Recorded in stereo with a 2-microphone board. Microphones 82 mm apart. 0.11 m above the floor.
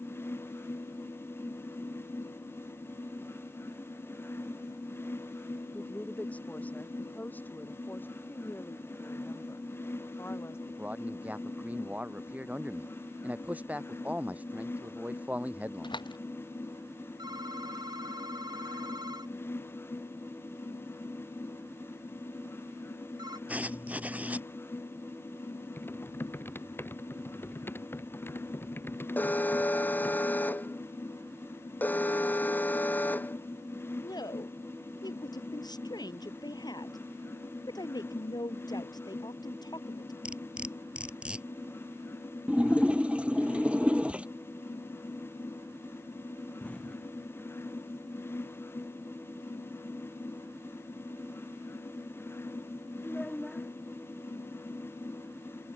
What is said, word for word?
With Ludovic's foresight, the post steward, a force pretty nearly equal in number, far less than... A broadening gap of green water appeared under me, and I pushed back with all my strength to avoid falling headlong. Strange if they had, but I make no doubt they often talk of it.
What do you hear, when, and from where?
5.7 s a woman speaking: 15° left (ahead or behind); by 10.6 s 30° left (ahead or behind)
10.7 s a man speaking: 20° right (ahead or behind)
15.8 s a door slam: 70° left (ahead or behind)
17.2 s a phone ringing: 55° right (ahead or behind)
23.5 s writing: 20° right (ahead or behind)
25.8 s typing on a keyboard: 25° left (ahead or behind)
29.2 s an alarm: 20° left (ahead or behind)
34.0 s a woman speaking: 55° left (ahead or behind)
40.2 s cutlery clinking: 15° right (ahead or behind)
42.5 s a splash: 15° right (ahead or behind)
46.6 s an explosion: 15° left (ahead or behind)
53.0 s a child speaking: 5° left (ahead or behind)